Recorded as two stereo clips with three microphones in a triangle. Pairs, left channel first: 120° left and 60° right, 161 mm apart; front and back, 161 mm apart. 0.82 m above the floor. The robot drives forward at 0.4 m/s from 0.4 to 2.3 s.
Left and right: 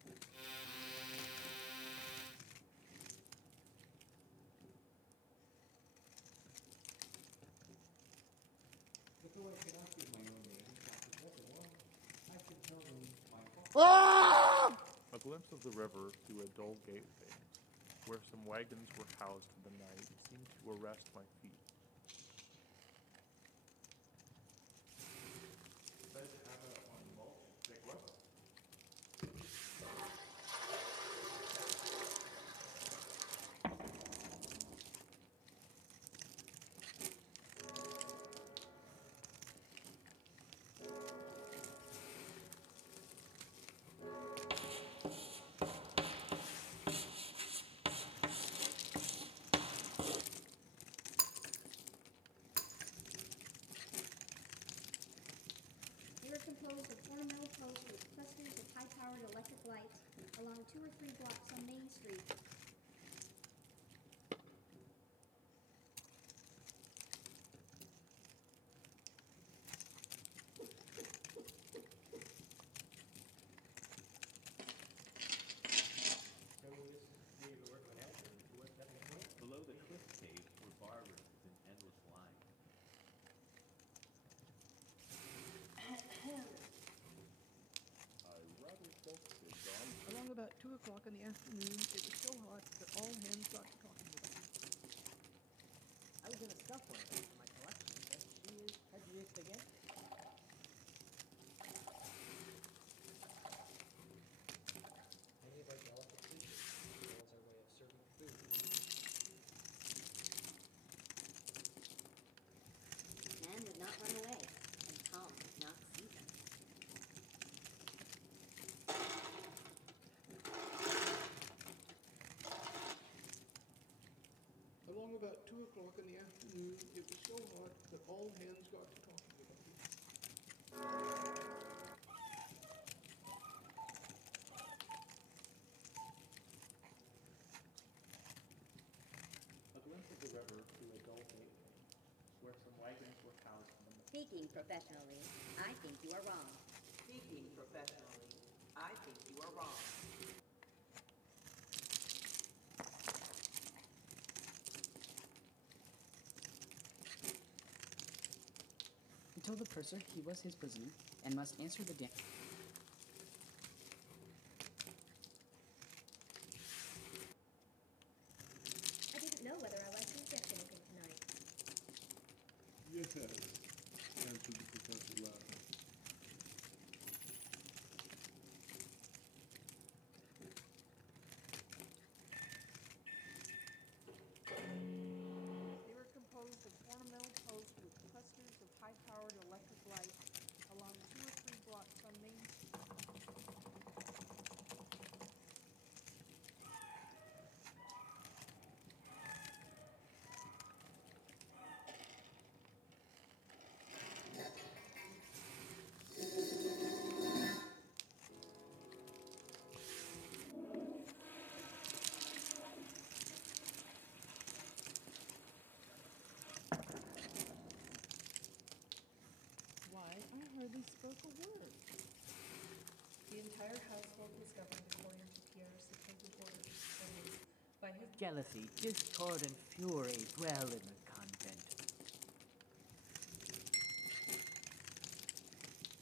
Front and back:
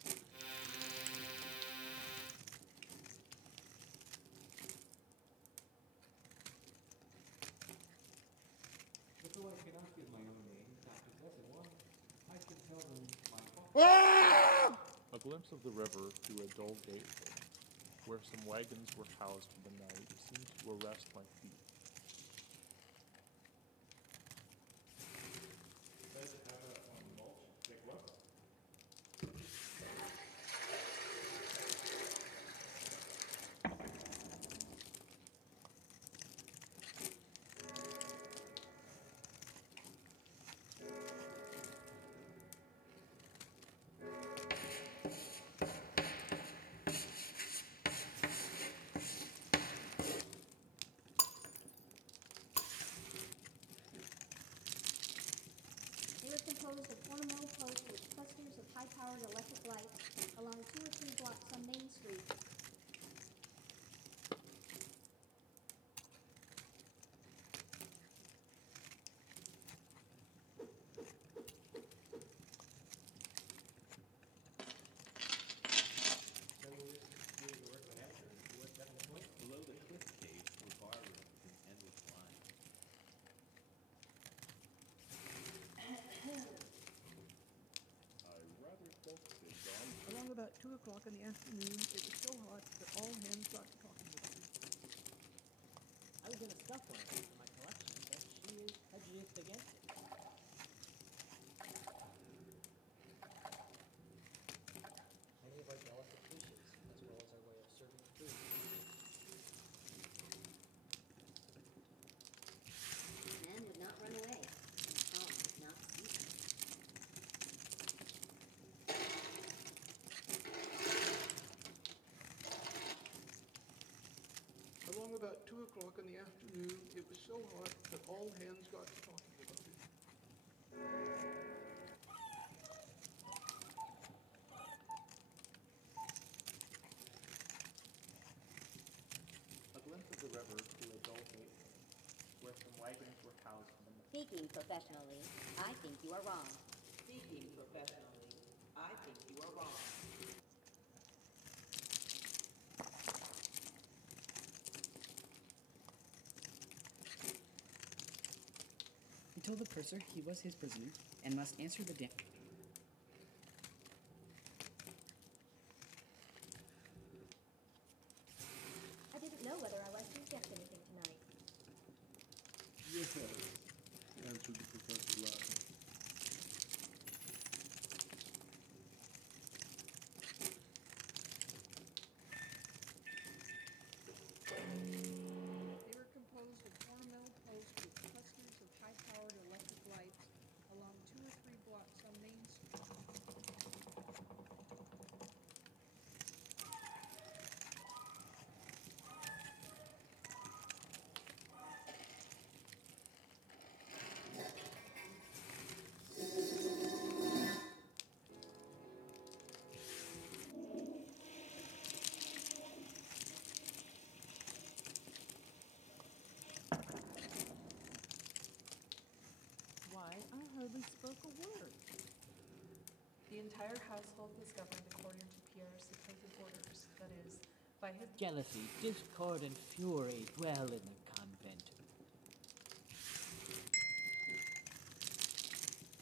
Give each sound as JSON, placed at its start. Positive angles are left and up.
{"t": 9.2, "sound": "a man speaking", "azimuth_deg": 140, "distance_m": 7.0}
{"t": 13.8, "sound": "a scream", "azimuth_deg": 0, "distance_m": 0.7}
{"t": 15.1, "sound": "a man speaking", "azimuth_deg": -175, "distance_m": 0.6}
{"t": 22.1, "sound": "a camera shutter", "azimuth_deg": -140, "distance_m": 6.0}
{"t": 26.1, "sound": "hammering", "azimuth_deg": -170, "distance_m": 7.5}
{"t": 29.8, "sound": "a toilet flushing", "azimuth_deg": 5, "distance_m": 2.0}
{"t": 33.6, "sound": "an explosion", "azimuth_deg": -10, "distance_m": 2.5}
{"t": 37.6, "sound": "a bell", "azimuth_deg": 175, "distance_m": 3.0}
{"t": 44.5, "sound": "writing", "azimuth_deg": -10, "distance_m": 0.8}
{"t": 51.2, "sound": "breaking glass", "azimuth_deg": -50, "distance_m": 0.7}
{"t": 56.2, "sound": "a woman speaking", "azimuth_deg": 120, "distance_m": 1.6}
{"t": 62.3, "sound": "a clap", "azimuth_deg": -50, "distance_m": 1.0}
{"t": 66.0, "sound": "scissors", "azimuth_deg": -80, "distance_m": 4.0}
{"t": 70.6, "sound": "a whoosh", "azimuth_deg": -90, "distance_m": 1.2}
{"t": 74.6, "sound": "a rattle", "azimuth_deg": -80, "distance_m": 2.0}
{"t": 76.5, "sound": "a man speaking", "azimuth_deg": -130, "distance_m": 7.5}
{"t": 79.4, "sound": "a man speaking", "azimuth_deg": 45, "distance_m": 2.0}
{"t": 85.8, "sound": "throat clearing", "azimuth_deg": -155, "distance_m": 7.5}
{"t": 88.2, "sound": "a man speaking", "azimuth_deg": -10, "distance_m": 1.5}
{"t": 90.1, "sound": "a man speaking", "azimuth_deg": 50, "distance_m": 0.8}
{"t": 96.2, "sound": "a man speaking", "azimuth_deg": -125, "distance_m": 1.1}
{"t": 99.9, "sound": "an alarm clock", "azimuth_deg": -110, "distance_m": 10.0}
{"t": 105.4, "sound": "a man speaking", "azimuth_deg": 125, "distance_m": 3.5}
{"t": 108.5, "sound": "a chime", "azimuth_deg": 120, "distance_m": 4.0}
{"t": 113.4, "sound": "a woman speaking", "azimuth_deg": 30, "distance_m": 2.0}
{"t": 118.9, "sound": "crushing", "azimuth_deg": 15, "distance_m": 2.5}
{"t": 124.9, "sound": "a man speaking", "azimuth_deg": 85, "distance_m": 2.0}
{"t": 130.7, "sound": "a bell", "azimuth_deg": 15, "distance_m": 0.5}
{"t": 132.1, "sound": "a squeak", "azimuth_deg": -30, "distance_m": 0.7}
{"t": 133.8, "sound": "a doorbell", "azimuth_deg": -105, "distance_m": 2.5}
{"t": 139.7, "sound": "a man speaking", "azimuth_deg": 110, "distance_m": 2.5}
{"t": 144.1, "sound": "a woman speaking", "azimuth_deg": -55, "distance_m": 1.8}
{"t": 147.1, "sound": "a woman speaking", "azimuth_deg": 50, "distance_m": 8.5}
{"t": 152.8, "sound": "a crack", "azimuth_deg": -145, "distance_m": 3.5}
{"t": 159.4, "sound": "a man speaking", "azimuth_deg": 180, "distance_m": 0.8}
{"t": 162.2, "sound": "a finger snap", "azimuth_deg": -110, "distance_m": 1.0}
{"t": 169.1, "sound": "a woman speaking", "azimuth_deg": 130, "distance_m": 1.7}
{"t": 172.8, "sound": "a man speaking", "azimuth_deg": 135, "distance_m": 1.5}
{"t": 177.0, "sound": "a dropped coin", "azimuth_deg": 90, "distance_m": 6.0}
{"t": 182.3, "sound": "a microwave", "azimuth_deg": 175, "distance_m": 9.5}
{"t": 185.9, "sound": "a woman speaking", "azimuth_deg": -165, "distance_m": 1.3}
{"t": 192.7, "sound": "knocking", "azimuth_deg": 45, "distance_m": 2.5}
{"t": 196.6, "sound": "a squeak", "azimuth_deg": 120, "distance_m": 9.0}
{"t": 201.9, "sound": "crushing", "azimuth_deg": -25, "distance_m": 1.3}
{"t": 203.9, "sound": "dishes clattering", "azimuth_deg": 145, "distance_m": 3.0}
{"t": 208.3, "sound": "a piano", "azimuth_deg": 160, "distance_m": 4.5}
{"t": 210.4, "sound": "a toilet flushing", "azimuth_deg": 40, "distance_m": 0.6}
{"t": 216.7, "sound": "an explosion", "azimuth_deg": -125, "distance_m": 1.6}
{"t": 219.8, "sound": "a woman speaking", "azimuth_deg": -50, "distance_m": 0.8}
{"t": 223.3, "sound": "a woman speaking", "azimuth_deg": -85, "distance_m": 3.5}
{"t": 228.2, "sound": "a man speaking", "azimuth_deg": -130, "distance_m": 0.8}
{"t": 233.7, "sound": "a bell", "azimuth_deg": 70, "distance_m": 0.9}